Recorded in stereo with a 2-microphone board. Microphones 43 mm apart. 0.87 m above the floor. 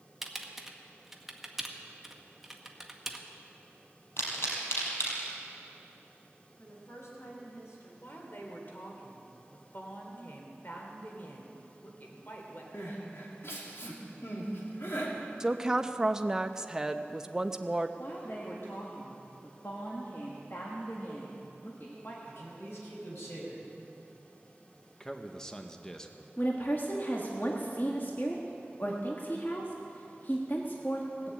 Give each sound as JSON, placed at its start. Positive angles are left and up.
{"t": 0.2, "sound": "typing on a keyboard", "side_deg": -5, "distance_m": 1.1}
{"t": 4.2, "sound": "a pop", "side_deg": 60, "distance_m": 5.0}
{"t": 6.6, "sound": "a woman speaking", "side_deg": 80, "distance_m": 5.0}
{"t": 8.0, "sound": "a woman speaking", "side_deg": 50, "distance_m": 2.5}
{"t": 12.7, "sound": "crying", "side_deg": 60, "distance_m": 2.5}
{"t": 15.4, "sound": "a woman speaking", "side_deg": -15, "distance_m": 0.6}
{"t": 18.0, "sound": "a woman speaking", "side_deg": 60, "distance_m": 1.7}
{"t": 22.2, "sound": "a man speaking", "side_deg": 60, "distance_m": 5.5}
{"t": 25.0, "sound": "a man speaking", "side_deg": 15, "distance_m": 0.8}
{"t": 26.4, "sound": "a woman speaking", "side_deg": 45, "distance_m": 1.3}